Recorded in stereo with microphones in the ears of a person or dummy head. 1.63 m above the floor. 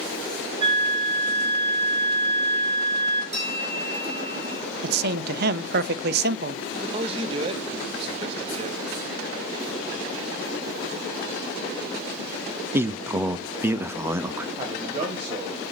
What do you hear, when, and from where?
0.6 s a flute: 35° right (ahead or behind), 3 m
3.3 s a bell: 40° right (ahead or behind), 1.5 m
4.8 s a man speaking: 55° right (ahead or behind), 0.5 m
6.8 s a man speaking: 30° right (ahead or behind), 0.8 m
12.7 s a man speaking: 15° right (ahead or behind), 0.5 m
14.6 s a man speaking: 35° right (ahead or behind), 1.7 m